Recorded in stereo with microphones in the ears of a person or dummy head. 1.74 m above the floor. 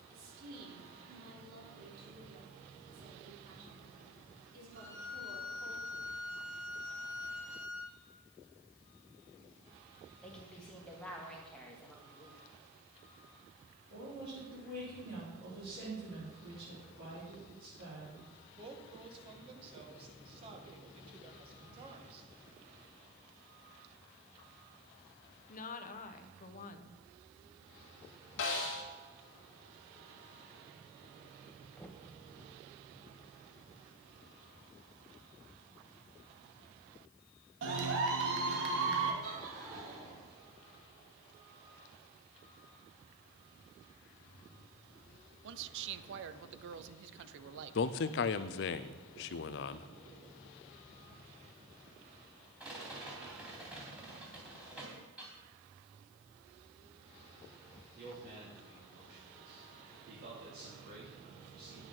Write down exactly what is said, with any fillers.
What was the breaking up of a sentiment which had divided its time? Both those found themselves sobbing into their husbands' arms. Not I, for one. Once she inquired what the girls in his country were like. Don't think I am vain, she went on. The old man had to be emotionless. He felt that some break in the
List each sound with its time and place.
0.1 s a woman speaking: 55° right (ahead or behind), 3.5 m
4.7 s a violin: 70° right (ahead or behind), 4.5 m
10.2 s a woman speaking: 5° left (ahead or behind), 2 m
13.9 s a woman speaking: 75° right (ahead or behind), 5 m
18.6 s a woman speaking: 30° right (ahead or behind), 1.8 m
25.5 s a woman speaking: 45° left (ahead or behind), 0.9 m
28.4 s a snare drum: 65° left (ahead or behind), 1.6 m
31.8 s knocking: 5° left (ahead or behind), 1.1 m
37.6 s a clap: 75° right (ahead or behind), 2.5 m
39.2 s laughter: 45° right (ahead or behind), 4 m
45.4 s a man speaking: 65° right (ahead or behind), 0.8 m
47.8 s a man speaking: 60° left (ahead or behind), 0.5 m
52.6 s a rattle: 5° right (ahead or behind), 3 m
58.0 s a man speaking: 50° right (ahead or behind), 3 m